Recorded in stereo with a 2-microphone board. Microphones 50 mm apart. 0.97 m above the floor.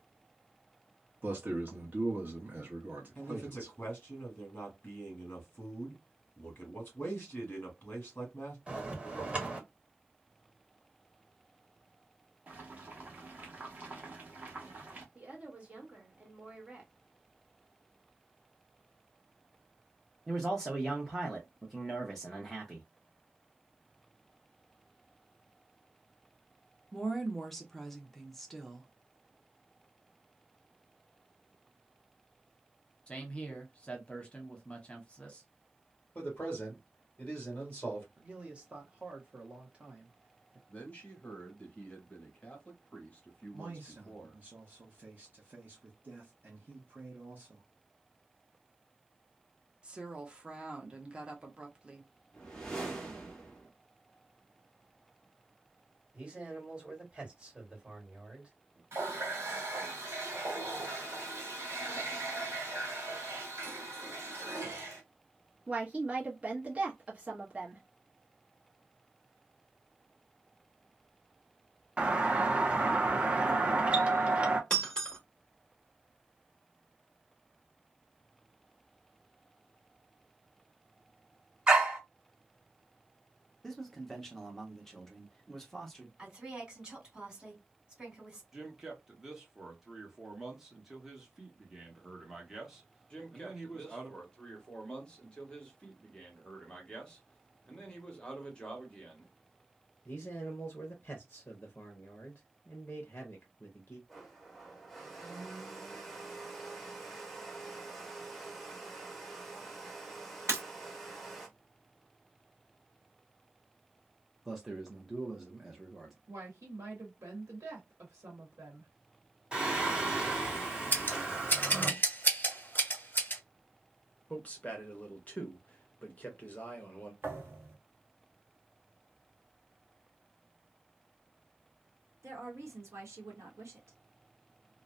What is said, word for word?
Thus, there is no dualism as regards to And if it's a question of there not being enough food, look at what's wasted in a place like Mass. The other was younger and more erect. There was also a young pilot, looking nervous and unhappy. More and more surprising things still. Same here, said Thurston with much emphasis. For the present, it is an unsolved. Helios thought hard for a long time. Then she heard that he had been a Catholic priest a few My months before. My son was also face to face with death, and he prayed also. Cyril frowned and got up abruptly. These animals were the pests of the farmyard. Why, he might have been the death of some of them. This was conventional among the children and was fostered. I had three eggs and chopped parsley, sprinkled with... Jim kept at this for three or four months until his feet began to hurt him, I guess. Jim and kept he was out of for three or four months until his feet began to hurt him, I guess. And then he was out of a job again. These animals were the pests of the farmyard and made havoc with the geek. Thus, there is no dualism as regards. Why, he might have been the death of some of them. Hope spatted a little too, but kept his eye on one. There are reasons why she would not wish it.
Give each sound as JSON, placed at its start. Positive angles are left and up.
{"t": 1.2, "sound": "a man speaking", "side_deg": -30, "distance_m": 0.9}
{"t": 3.1, "sound": "a man speaking", "side_deg": 35, "distance_m": 1.4}
{"t": 8.7, "sound": "a bell", "side_deg": -25, "distance_m": 1.4}
{"t": 12.5, "sound": "boiling", "side_deg": -30, "distance_m": 0.7}
{"t": 15.2, "sound": "a woman speaking", "side_deg": -25, "distance_m": 1.2}
{"t": 20.3, "sound": "a man speaking", "side_deg": 0, "distance_m": 0.6}
{"t": 26.9, "sound": "a woman speaking", "side_deg": 5, "distance_m": 0.7}
{"t": 33.1, "sound": "a man speaking", "side_deg": 20, "distance_m": 0.9}
{"t": 36.1, "sound": "a man speaking", "side_deg": 25, "distance_m": 1.2}
{"t": 38.2, "sound": "a man speaking", "side_deg": -25, "distance_m": 0.8}
{"t": 40.7, "sound": "a man speaking", "side_deg": 25, "distance_m": 1.2}
{"t": 43.5, "sound": "a man speaking", "side_deg": -40, "distance_m": 0.7}
{"t": 49.8, "sound": "a woman speaking", "side_deg": -20, "distance_m": 0.7}
{"t": 52.3, "sound": "a whoosh", "side_deg": 15, "distance_m": 0.8}
{"t": 56.1, "sound": "a man speaking", "side_deg": -20, "distance_m": 1.5}
{"t": 58.9, "sound": "a running tap", "side_deg": -60, "distance_m": 1.3}
{"t": 65.7, "sound": "a woman speaking", "side_deg": -25, "distance_m": 0.9}
{"t": 72.0, "sound": "a doorbell", "side_deg": -25, "distance_m": 0.6}
{"t": 74.7, "sound": "breaking glass", "side_deg": 20, "distance_m": 1.0}
{"t": 81.7, "sound": "a dog barking", "side_deg": -15, "distance_m": 1.5}
{"t": 83.6, "sound": "a man speaking", "side_deg": 5, "distance_m": 0.9}
{"t": 86.2, "sound": "a woman speaking", "side_deg": -20, "distance_m": 1.7}
{"t": 88.5, "sound": "a man speaking", "side_deg": -5, "distance_m": 0.9}
{"t": 93.1, "sound": "a man speaking", "side_deg": 15, "distance_m": 1.1}
{"t": 100.0, "sound": "a man speaking", "side_deg": 35, "distance_m": 0.7}
{"t": 104.1, "sound": "a blender", "side_deg": 5, "distance_m": 0.7}
{"t": 110.5, "sound": "breaking glass", "side_deg": -65, "distance_m": 1.5}
{"t": 114.5, "sound": "a man speaking", "side_deg": -5, "distance_m": 0.5}
{"t": 116.3, "sound": "a woman speaking", "side_deg": -65, "distance_m": 1.0}
{"t": 119.5, "sound": "singing", "side_deg": -20, "distance_m": 1.6}
{"t": 120.9, "sound": "scissors", "side_deg": 40, "distance_m": 0.5}
{"t": 124.3, "sound": "a man speaking", "side_deg": 30, "distance_m": 0.7}
{"t": 127.2, "sound": "a thud", "side_deg": -50, "distance_m": 1.4}
{"t": 132.2, "sound": "a woman speaking", "side_deg": -65, "distance_m": 1.0}